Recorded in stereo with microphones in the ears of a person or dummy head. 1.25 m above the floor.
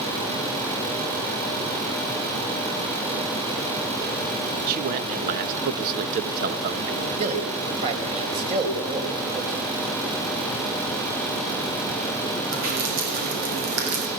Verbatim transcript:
She went and last purposely to the telephone. Billy, tried to remain still the woman.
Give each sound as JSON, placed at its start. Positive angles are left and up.
{"t": 4.7, "sound": "a man speaking", "side_deg": -50, "distance_m": 2.0}
{"t": 7.2, "sound": "a man speaking", "side_deg": -30, "distance_m": 6.0}
{"t": 12.5, "sound": "dripping", "side_deg": -50, "distance_m": 4.5}